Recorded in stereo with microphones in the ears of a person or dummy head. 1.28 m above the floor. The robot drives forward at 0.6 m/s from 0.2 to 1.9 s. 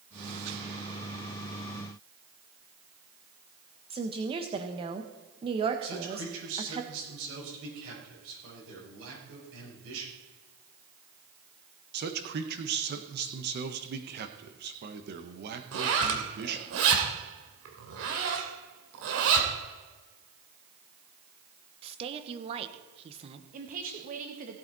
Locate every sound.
3.9 s a woman speaking: 30° right (ahead or behind), 1.3 m
5.8 s a man speaking: 75° right (ahead or behind), 6 m
11.9 s a man speaking: 50° right (ahead or behind), 1.2 m
15.7 s a zipper: 70° right (ahead or behind), 2.5 m
21.8 s a woman speaking: 35° right (ahead or behind), 1.1 m
23.5 s a woman speaking: 45° right (ahead or behind), 1.5 m